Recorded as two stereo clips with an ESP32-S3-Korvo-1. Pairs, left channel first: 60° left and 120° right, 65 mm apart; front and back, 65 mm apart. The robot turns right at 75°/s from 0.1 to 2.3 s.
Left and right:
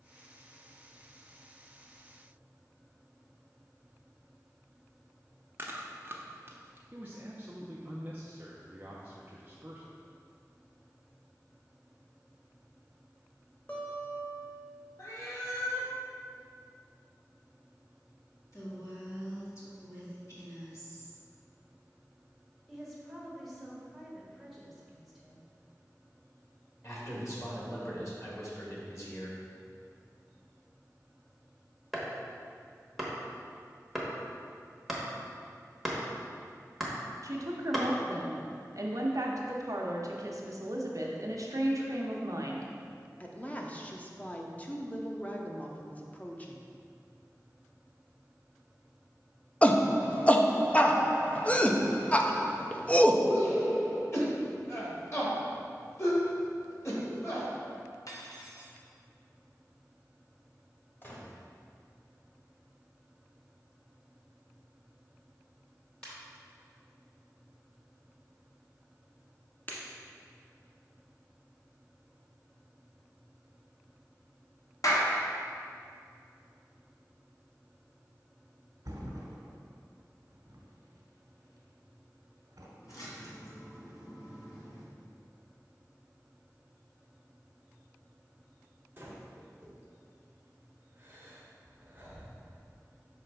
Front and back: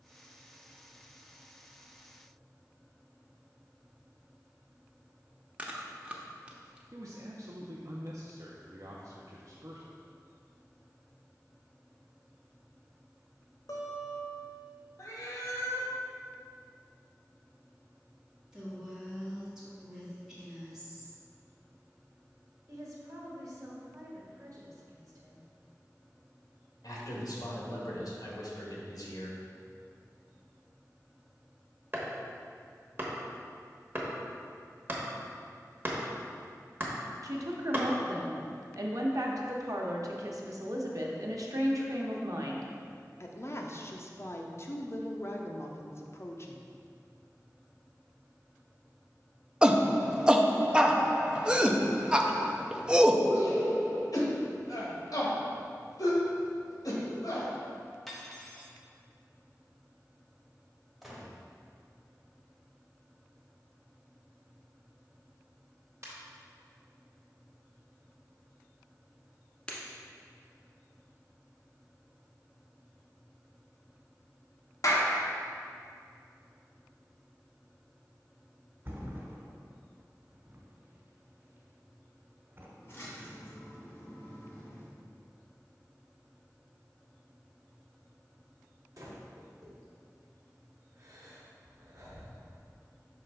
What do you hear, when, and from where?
5.6 s chewing: 125° right, 0.7 m
6.9 s a man speaking: 175° right, 0.5 m
13.7 s a guitar: straight ahead, 0.9 m
15.0 s a cat meowing: 25° left, 1.3 m
18.5 s a woman speaking: 95° left, 2.0 m
22.7 s a woman speaking: 150° left, 1.6 m
26.8 s a man speaking: 15° left, 1.4 m
31.9 s chopping: 155° left, 1.0 m
37.2 s a woman speaking: 150° right, 0.9 m
43.2 s a woman speaking: 5° left, 0.6 m
49.6 s a shout: 115° left, 0.5 m
53.3 s a shout: 15° left, 1.7 m
58.1 s cutlery clinking: 90° left, 0.9 m
61.0 s a gunshot: 95° left, 1.1 m
66.0 s a ringtone: 135° left, 2 m
69.7 s breaking glass: 60° left, 1.2 m
74.8 s a clap: 30° left, 1.0 m
78.8 s a thud: 135° right, 1.4 m
82.8 s a splash: 50° left, 2 m
89.0 s breathing: 175° right, 1.3 m